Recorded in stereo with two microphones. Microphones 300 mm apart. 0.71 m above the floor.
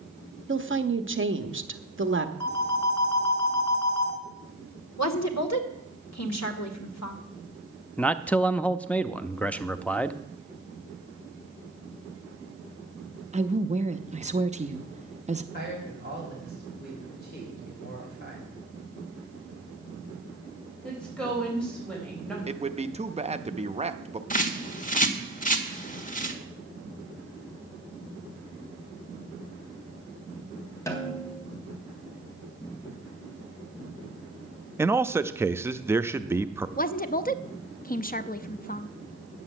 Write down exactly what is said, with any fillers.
He'll find you changed. The letter. Wasn't it molded? Came sharply from the father. Not till Umholtz made one, Gresham replied. I will wear it, I swear to you. As prior to all this, we would achieve before our time. Let's go in swimming. No. It would be too bad to be wrecked, but... In all such cases, there should be... Per Wasn't it molded? Came sharply from the father.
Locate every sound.
0.5 s a woman speaking: 45° right (ahead or behind), 1.0 m
2.4 s a phone ringing: 65° right (ahead or behind), 1.6 m
5.0 s a woman speaking: 65° left (ahead or behind), 1.7 m
8.0 s a man speaking: 5° left (ahead or behind), 0.5 m
13.3 s a woman speaking: 25° right (ahead or behind), 0.7 m
15.5 s a man speaking: 35° left (ahead or behind), 3.5 m
20.8 s a woman speaking: 5° left (ahead or behind), 4 m
22.4 s a man speaking: 20° right (ahead or behind), 0.7 m
24.3 s a bird: 30° left (ahead or behind), 1.3 m
30.9 s a snare drum: 10° left (ahead or behind), 2.0 m
34.8 s a man speaking: 10° right (ahead or behind), 0.5 m
36.8 s a woman speaking: 30° left (ahead or behind), 0.6 m